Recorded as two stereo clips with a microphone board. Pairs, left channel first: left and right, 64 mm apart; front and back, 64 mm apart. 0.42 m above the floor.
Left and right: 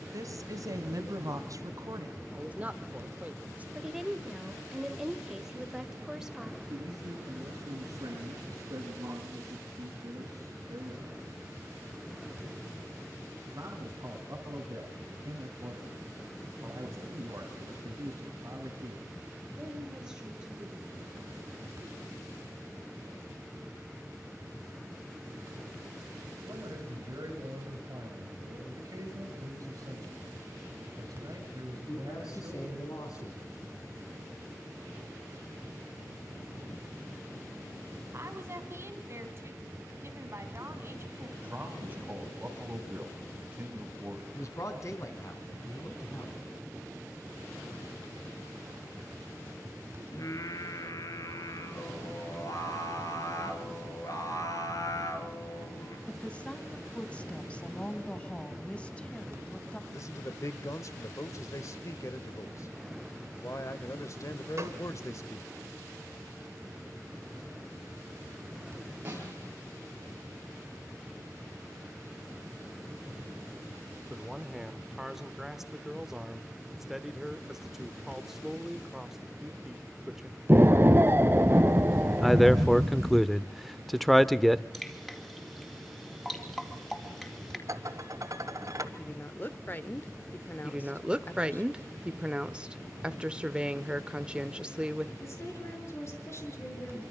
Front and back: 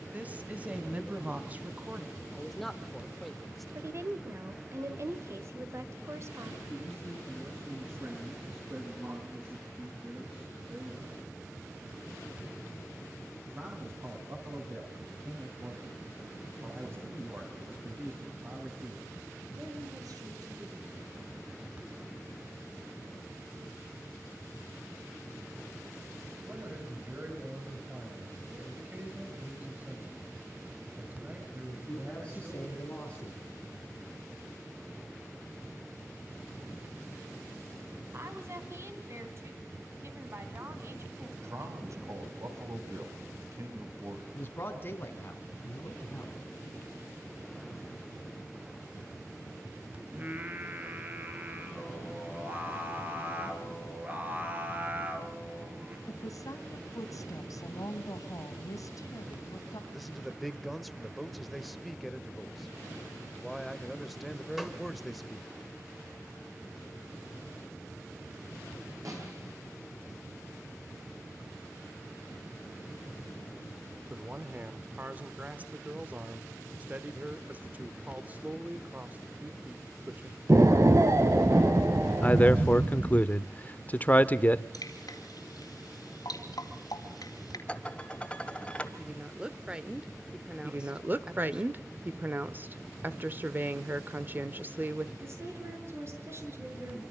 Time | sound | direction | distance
0.1 | a woman speaking | 115° right | 2.5 m
2.3 | a man speaking | 85° right | 1.3 m
3.8 | a woman speaking | 170° right | 1.8 m
6.7 | a man speaking | 120° right | 5 m
13.5 | a man speaking | 135° right | 3 m
19.6 | a woman speaking | 170° right | 8.5 m
26.4 | a man speaking | 120° right | 8.5 m
31.9 | a man speaking | 70° left | 3.5 m
38.1 | a woman speaking | 135° right | 3.5 m
41.4 | a man speaking | 150° right | 3.5 m
44.3 | a man speaking | 55° left | 3.5 m
50.1 | singing | 120° left | 2.5 m
56.1 | a woman speaking | 20° left | 2.5 m
59.9 | a man speaking | 90° left | 1.1 m
64.6 | a gunshot | 95° right | 2 m
69.0 | a snare drum | 150° right | 9.5 m
74.1 | a man speaking | 165° right | 1.0 m
80.5 | an explosion | 145° right | 1.2 m
82.2 | a man speaking | 5° left | 0.8 m
84.7 | dripping | 5° left | 2.5 m
87.7 | dishes clattering | 70° right | 1.6 m
89.0 | a woman speaking | 115° left | 0.8 m
90.6 | a woman speaking | 155° right | 0.9 m
95.2 | a woman speaking | 135° left | 6 m